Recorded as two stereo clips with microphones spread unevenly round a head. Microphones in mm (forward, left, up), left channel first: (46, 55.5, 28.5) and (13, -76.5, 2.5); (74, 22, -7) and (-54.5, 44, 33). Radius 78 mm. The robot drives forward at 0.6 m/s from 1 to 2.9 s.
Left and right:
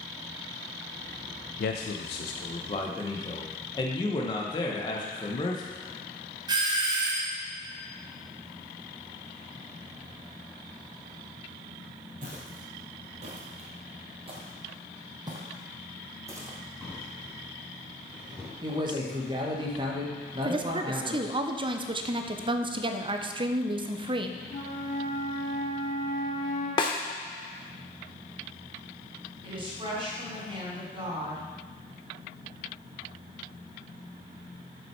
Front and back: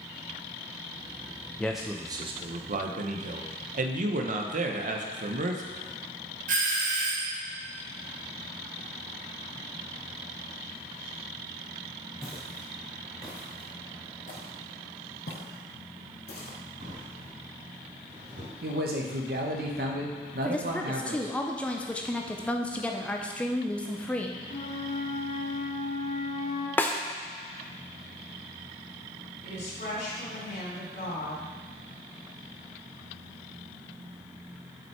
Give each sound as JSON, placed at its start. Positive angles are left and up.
{"t": 1.6, "sound": "a man speaking", "azimuth_deg": 65, "distance_m": 0.5}
{"t": 6.5, "sound": "a doorbell", "azimuth_deg": -150, "distance_m": 1.3}
{"t": 12.2, "sound": "footsteps", "azimuth_deg": -125, "distance_m": 1.6}
{"t": 16.8, "sound": "a drawer", "azimuth_deg": 165, "distance_m": 3.0}
{"t": 18.6, "sound": "a man speaking", "azimuth_deg": -160, "distance_m": 1.3}
{"t": 20.4, "sound": "a woman speaking", "azimuth_deg": -75, "distance_m": 0.6}
{"t": 24.5, "sound": "a flute", "azimuth_deg": 25, "distance_m": 3.0}
{"t": 26.8, "sound": "a snare drum", "azimuth_deg": 80, "distance_m": 0.9}
{"t": 29.4, "sound": "a woman speaking", "azimuth_deg": -50, "distance_m": 3.5}